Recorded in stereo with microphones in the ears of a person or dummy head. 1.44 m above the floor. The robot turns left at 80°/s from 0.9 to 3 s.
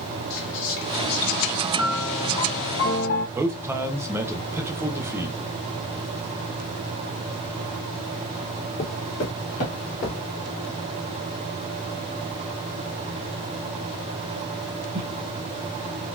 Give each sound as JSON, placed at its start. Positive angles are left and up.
{"t": 0.3, "sound": "whispering", "azimuth_deg": 75, "distance_m": 1.9}
{"t": 1.7, "sound": "a piano", "azimuth_deg": -150, "distance_m": 0.9}
{"t": 3.4, "sound": "a man speaking", "side_deg": -15, "distance_m": 0.7}
{"t": 8.8, "sound": "footsteps", "side_deg": 40, "distance_m": 2.0}
{"t": 14.9, "sound": "a woman speaking", "side_deg": -50, "distance_m": 0.8}